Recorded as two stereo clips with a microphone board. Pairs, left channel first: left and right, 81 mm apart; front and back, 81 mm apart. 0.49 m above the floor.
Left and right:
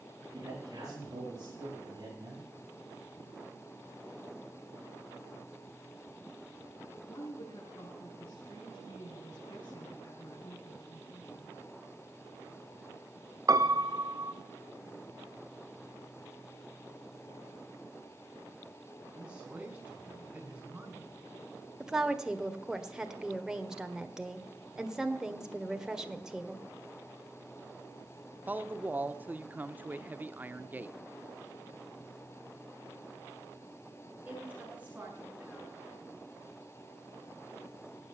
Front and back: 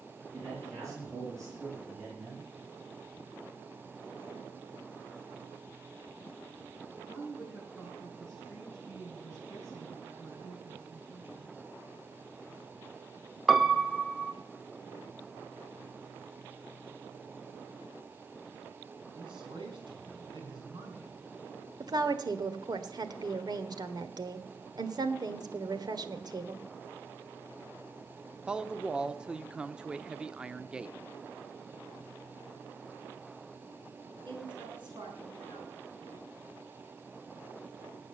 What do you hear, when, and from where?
0.3 s a man speaking: 140° right, 7.5 m; by 2.5 s 125° right, 9.5 m
7.1 s a woman speaking: 105° left, 7 m
13.5 s a piano: 90° right, 1.1 m
19.1 s a man speaking: 165° right, 5.5 m
21.8 s a woman speaking: 170° right, 1.5 m
28.5 s a man speaking: 115° right, 0.7 m
34.2 s a woman speaking: 160° right, 8 m